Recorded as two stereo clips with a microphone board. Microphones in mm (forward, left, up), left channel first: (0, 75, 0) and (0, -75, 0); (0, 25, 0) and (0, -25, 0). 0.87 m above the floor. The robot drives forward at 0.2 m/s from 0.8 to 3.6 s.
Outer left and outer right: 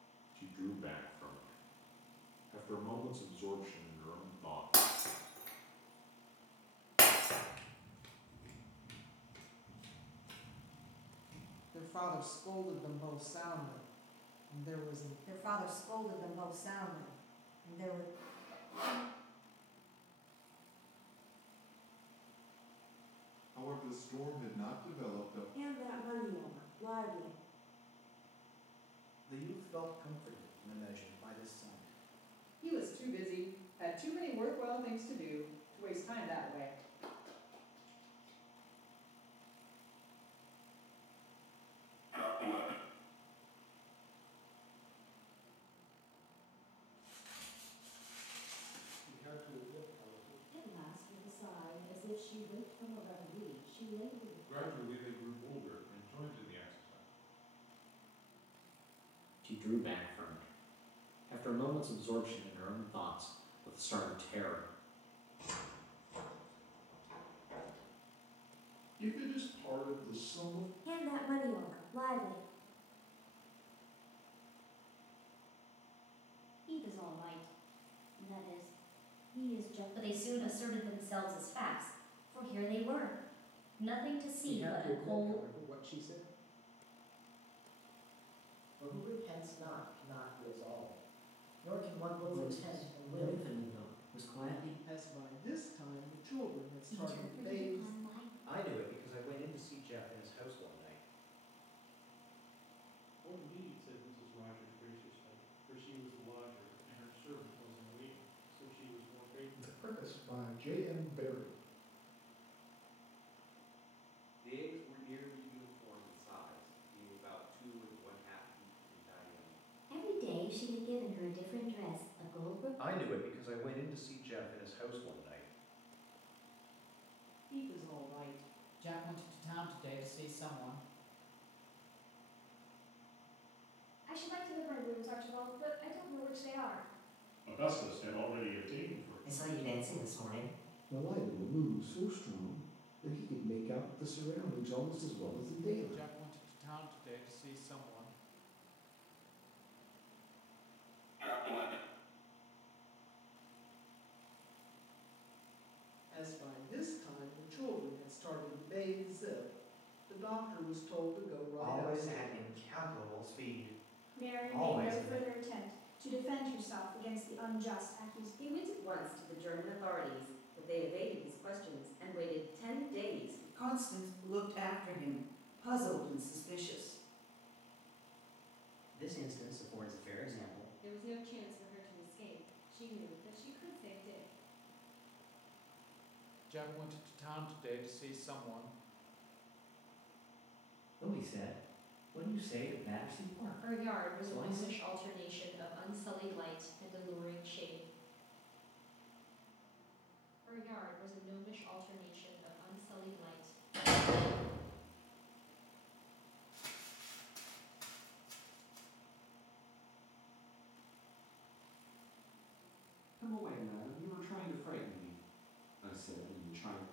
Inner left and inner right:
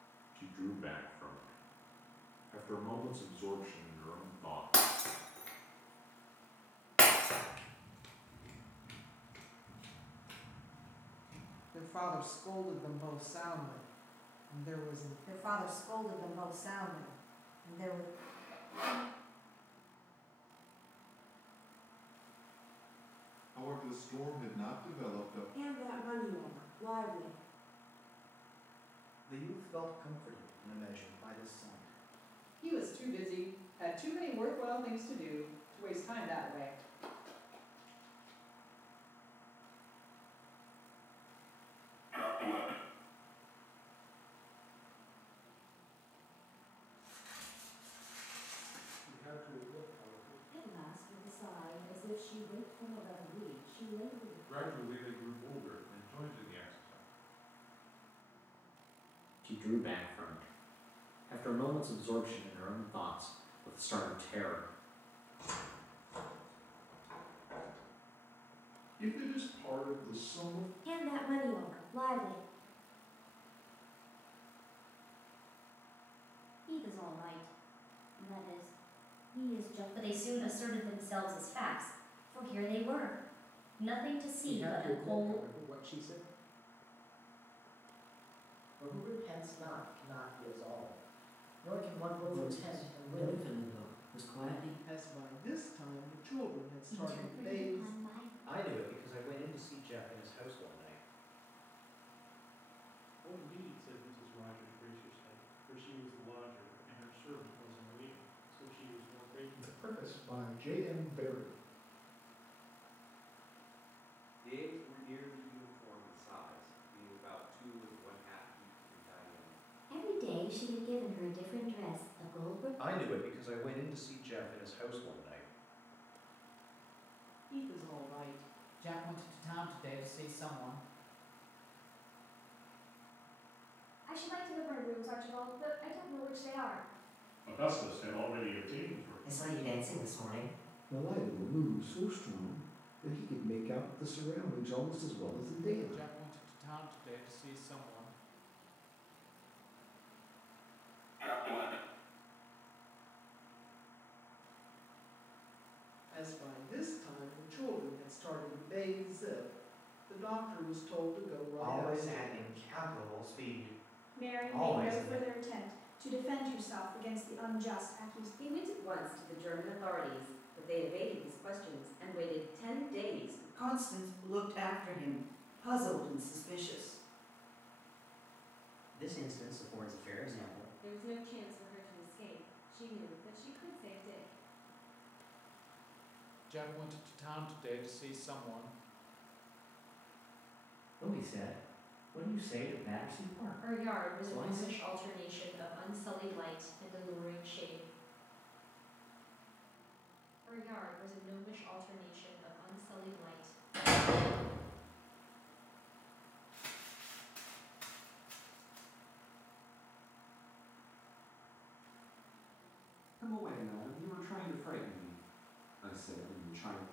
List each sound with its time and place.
0.3 s a man speaking: 35° left (ahead or behind), 1.2 m; by 4.6 s 45° left (ahead or behind), 1.0 m
4.7 s breaking glass: 20° left (ahead or behind), 0.9 m
7.4 s footsteps: 5° left (ahead or behind), 1.0 m; by 11.6 s 35° right (ahead or behind), 2 m
11.7 s a woman speaking: 30° left (ahead or behind), 0.5 m
15.3 s a woman speaking: 55° right (ahead or behind), 1.2 m
18.1 s sawing: 45° right (ahead or behind), 1.9 m
23.6 s a man speaking: 20° left (ahead or behind), 0.9 m
25.5 s a woman speaking: centre (ahead or behind), 1.5 m
29.3 s a man speaking: 25° left (ahead or behind), 1.0 m
32.6 s a woman speaking: 15° left (ahead or behind), 1.6 m
36.8 s running footsteps: centre (ahead or behind), 1.1 m; by 38.4 s 50° left (ahead or behind), 1.3 m
42.1 s a man speaking: 30° left (ahead or behind), 0.8 m
47.0 s a crack: 5° left (ahead or behind), 1.1 m
49.1 s a man speaking: 50° right (ahead or behind), 1.0 m
50.5 s a woman speaking: 45° left (ahead or behind), 1.0 m
54.5 s a man speaking: 60° left (ahead or behind), 1.1 m
59.4 s a man speaking: 45° left (ahead or behind), 1.1 m
65.4 s a cupboard door: 55° left (ahead or behind), 0.5 m
69.0 s a man speaking: 50° left (ahead or behind), 1.4 m
70.8 s a woman speaking: 15° left (ahead or behind), 0.6 m
76.7 s a woman speaking: 45° left (ahead or behind), 0.8 m
80.0 s a woman speaking: 35° right (ahead or behind), 1.0 m
84.5 s a man speaking: 45° right (ahead or behind), 0.5 m
88.8 s a man speaking: 45° right (ahead or behind), 1.3 m
92.3 s a man speaking: 5° left (ahead or behind), 1.1 m
94.8 s a woman speaking: 25° left (ahead or behind), 0.7 m
96.9 s a woman speaking: 40° right (ahead or behind), 0.6 m
98.5 s a man speaking: 35° right (ahead or behind), 1.5 m
103.2 s a man speaking: 20° left (ahead or behind), 1.8 m
109.5 s a man speaking: 40° right (ahead or behind), 1.0 m
114.4 s a man speaking: 10° right (ahead or behind), 1.2 m
119.9 s a woman speaking: 10° right (ahead or behind), 1.2 m
122.8 s a man speaking: 10° left (ahead or behind), 0.6 m
127.5 s a woman speaking: 75° left (ahead or behind), 1.2 m
128.8 s a man speaking: 40° left (ahead or behind), 0.8 m
134.1 s a woman speaking: 65° left (ahead or behind), 0.8 m
137.5 s a man speaking: 55° left (ahead or behind), 1.2 m
139.2 s a man speaking: 20° left (ahead or behind), 1.9 m
140.9 s a man speaking: 20° left (ahead or behind), 1.0 m
145.9 s a man speaking: centre (ahead or behind), 0.5 m
151.2 s a man speaking: 40° left (ahead or behind), 1.2 m
156.1 s a woman speaking: 20° right (ahead or behind), 1.7 m
161.6 s a man speaking: 20° right (ahead or behind), 1.7 m
164.2 s a woman speaking: 5° left (ahead or behind), 1.6 m
168.4 s a woman speaking: 15° right (ahead or behind), 1.4 m
173.6 s a woman speaking: 35° right (ahead or behind), 1.3 m
178.9 s a man speaking: 10° right (ahead or behind), 1.7 m
180.8 s a woman speaking: 70° left (ahead or behind), 1.4 m
186.5 s a man speaking: 5° right (ahead or behind), 0.5 m
191.0 s a man speaking: 40° left (ahead or behind), 1.3 m
193.6 s a woman speaking: 35° right (ahead or behind), 1.1 m
200.5 s a woman speaking: 45° right (ahead or behind), 0.8 m
203.7 s a door slam: 50° right (ahead or behind), 1.4 m
206.5 s crumpling: 25° left (ahead or behind), 0.5 m
213.2 s a man speaking: 55° left (ahead or behind), 1.5 m